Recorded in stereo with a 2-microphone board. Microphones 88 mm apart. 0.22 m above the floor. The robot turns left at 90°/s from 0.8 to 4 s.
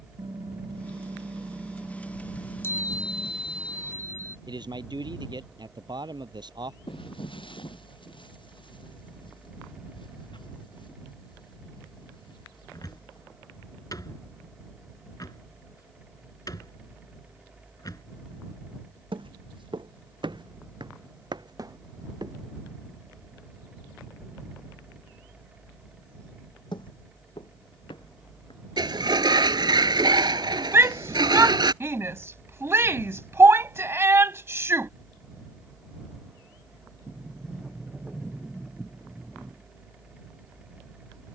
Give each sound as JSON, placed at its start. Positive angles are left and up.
{"t": 0.2, "sound": "typing on a keyboard", "azimuth_deg": -80}
{"t": 2.3, "sound": "a chime", "azimuth_deg": 180}
{"t": 4.5, "sound": "a man speaking", "side_deg": -55}
{"t": 6.9, "sound": "footsteps", "side_deg": 75}
{"t": 12.7, "sound": "a cupboard door", "side_deg": 45}
{"t": 19.1, "sound": "footsteps", "side_deg": -70}
{"t": 21.6, "sound": "a thud", "side_deg": -45}
{"t": 26.7, "sound": "footsteps", "side_deg": 65}
{"t": 28.8, "sound": "a sliding door", "side_deg": -55}
{"t": 30.7, "sound": "a shout", "side_deg": -30}
{"t": 37.1, "sound": "a sliding door", "side_deg": -5}